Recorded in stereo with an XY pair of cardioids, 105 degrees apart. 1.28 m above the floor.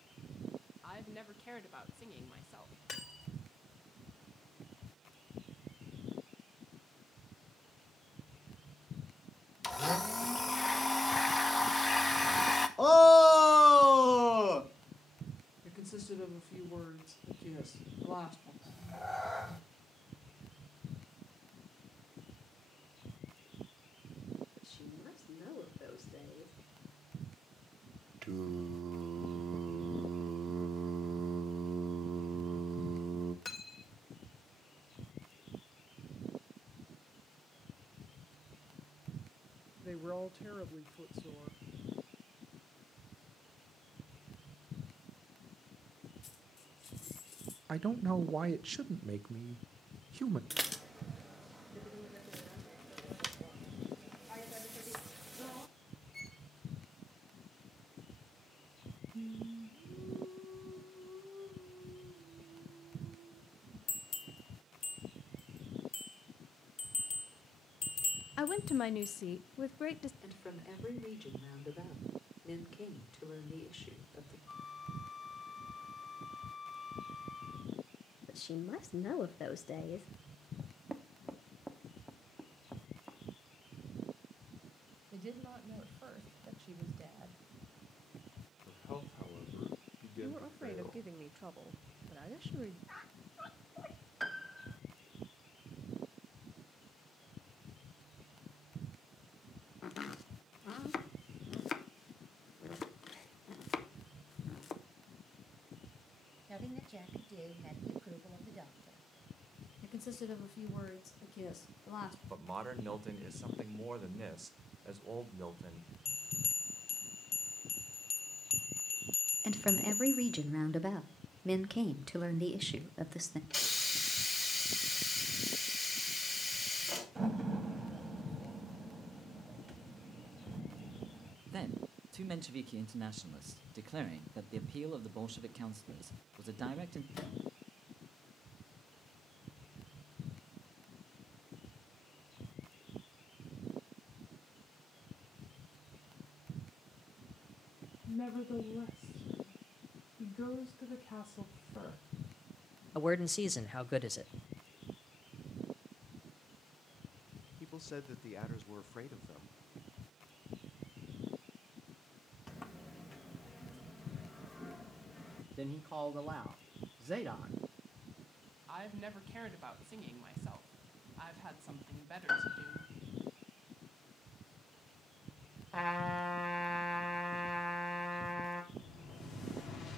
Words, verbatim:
I've never cared about singing myself. Oh! It consisted of a few words. Yes, the last one. She must know of those days. Two. They were all terribly footsore. I don't know why it shouldn't make me human. I went to my new seat with great dis- and from every region round about, men came to learn the issue of the... But she must know of those days. They did not know at first that she was dead. Her health, however, began You were to afraid fail. of giving me trouble, but I assure you... Nothing that Jack could do had the approval of the doctor. It consisted of a few words, a kiss, the last. But modern Milton is something more than this, as old Milton. And from every region round about, men came to learn the issue of this thing. Then, two Mensheviki internationalists declaring that the appeal of the Bolshevik councillors was a direct and Nevertheless, he goes to the castle first. A word in season, how good is it? People said that the adders were afraid of them. Then he called aloud, Zadon. I've never cared about singing myself. I've had something better to do.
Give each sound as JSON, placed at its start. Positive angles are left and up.
{"t": 0.8, "sound": "a woman speaking", "azimuth_deg": 10, "distance_m": 1.0}
{"t": 2.9, "sound": "cutlery clinking", "azimuth_deg": 55, "distance_m": 2.5}
{"t": 9.6, "sound": "a blender", "azimuth_deg": 15, "distance_m": 1.1}
{"t": 12.8, "sound": "a shout", "azimuth_deg": 15, "distance_m": 1.1}
{"t": 15.6, "sound": "a woman speaking", "azimuth_deg": 30, "distance_m": 2.0}
{"t": 18.6, "sound": "a cat meowing", "azimuth_deg": 5, "distance_m": 1.8}
{"t": 24.6, "sound": "a woman speaking", "azimuth_deg": 65, "distance_m": 2.5}
{"t": 28.2, "sound": "singing", "azimuth_deg": -60, "distance_m": 1.0}
{"t": 33.5, "sound": "cutlery clinking", "azimuth_deg": 35, "distance_m": 1.7}
{"t": 39.8, "sound": "a woman speaking", "azimuth_deg": 5, "distance_m": 0.6}
{"t": 46.2, "sound": "a dropped coin", "azimuth_deg": 65, "distance_m": 1.7}
{"t": 47.7, "sound": "a man speaking", "azimuth_deg": -40, "distance_m": 0.6}
{"t": 50.5, "sound": "dishes clattering", "azimuth_deg": -5, "distance_m": 1.0}
{"t": 56.1, "sound": "a violin", "azimuth_deg": 25, "distance_m": 2.0}
{"t": 59.1, "sound": "singing", "azimuth_deg": -30, "distance_m": 1.3}
{"t": 63.9, "sound": "a bell", "azimuth_deg": 50, "distance_m": 1.8}
{"t": 68.4, "sound": "a woman speaking", "azimuth_deg": 60, "distance_m": 0.5}
{"t": 70.2, "sound": "a woman speaking", "azimuth_deg": 30, "distance_m": 2.5}
{"t": 74.5, "sound": "a flute", "azimuth_deg": 30, "distance_m": 0.7}
{"t": 78.3, "sound": "a woman speaking", "azimuth_deg": 60, "distance_m": 0.6}
{"t": 80.6, "sound": "knocking", "azimuth_deg": -5, "distance_m": 1.1}
{"t": 85.1, "sound": "a woman speaking", "azimuth_deg": -45, "distance_m": 1.2}
{"t": 88.7, "sound": "a man speaking", "azimuth_deg": 60, "distance_m": 1.6}
{"t": 90.2, "sound": "a woman speaking", "azimuth_deg": -25, "distance_m": 0.7}
{"t": 92.9, "sound": "a squeak", "azimuth_deg": 15, "distance_m": 1.5}
{"t": 94.2, "sound": "a piano", "azimuth_deg": -10, "distance_m": 0.7}
{"t": 99.8, "sound": "chopping", "azimuth_deg": 45, "distance_m": 0.8}
{"t": 106.5, "sound": "a woman speaking", "azimuth_deg": -10, "distance_m": 1.4}
{"t": 109.8, "sound": "a woman speaking", "azimuth_deg": 55, "distance_m": 1.6}
{"t": 112.3, "sound": "a man speaking", "azimuth_deg": -30, "distance_m": 1.1}
{"t": 116.0, "sound": "a bell", "azimuth_deg": 50, "distance_m": 1.3}
{"t": 119.4, "sound": "a woman speaking", "azimuth_deg": 0, "distance_m": 1.1}
{"t": 123.5, "sound": "a hiss", "azimuth_deg": 20, "distance_m": 2.5}
{"t": 127.2, "sound": "a door slam", "azimuth_deg": -25, "distance_m": 1.4}
{"t": 131.5, "sound": "a man speaking", "azimuth_deg": -50, "distance_m": 0.8}
{"t": 137.1, "sound": "a microwave", "azimuth_deg": 50, "distance_m": 2.0}
{"t": 148.1, "sound": "a woman speaking", "azimuth_deg": 45, "distance_m": 1.5}
{"t": 152.9, "sound": "a man speaking", "azimuth_deg": 15, "distance_m": 0.6}
{"t": 157.6, "sound": "a man speaking", "azimuth_deg": 45, "distance_m": 0.6}
{"t": 162.5, "sound": "a sliding door", "azimuth_deg": 25, "distance_m": 1.2}
{"t": 165.6, "sound": "a man speaking", "azimuth_deg": -20, "distance_m": 0.9}
{"t": 168.7, "sound": "a woman speaking", "azimuth_deg": -30, "distance_m": 1.3}
{"t": 172.3, "sound": "a piano", "azimuth_deg": 30, "distance_m": 2.5}
{"t": 175.7, "sound": "a trumpet", "azimuth_deg": 0, "distance_m": 1.8}
{"t": 178.7, "sound": "an explosion", "azimuth_deg": 65, "distance_m": 2.0}